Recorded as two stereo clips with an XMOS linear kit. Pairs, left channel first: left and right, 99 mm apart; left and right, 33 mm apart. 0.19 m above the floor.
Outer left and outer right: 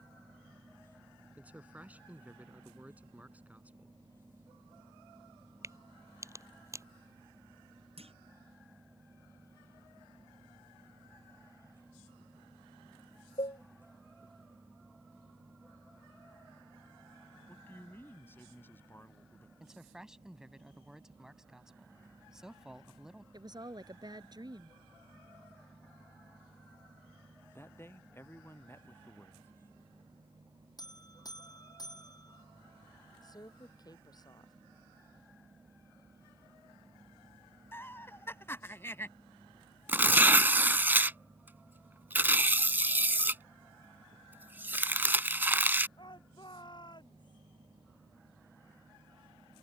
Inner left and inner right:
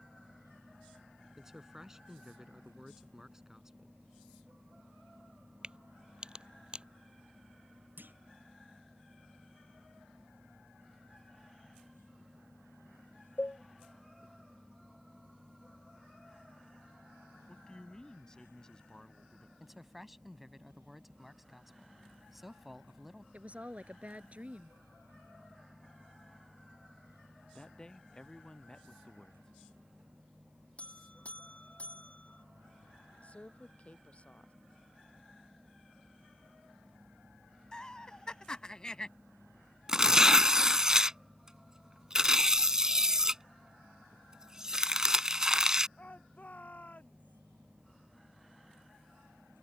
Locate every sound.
1.4 s a man speaking: 15° right (ahead or behind)
5.6 s a crack: 30° right (ahead or behind)
8.0 s a clunk: 80° right
13.4 s a cowbell: 85° left
17.5 s a man speaking: 20° left (ahead or behind)
19.6 s a man speaking: 5° right (ahead or behind)
23.3 s a woman speaking: 45° right (ahead or behind)
27.6 s a man speaking: 25° left (ahead or behind)
30.8 s a buzzer: 40° left (ahead or behind)
33.2 s a woman speaking: 40° left (ahead or behind)
37.7 s laughter: 25° left (ahead or behind)
39.9 s tearing paper: 20° right (ahead or behind)
46.0 s a shout: 50° left (ahead or behind)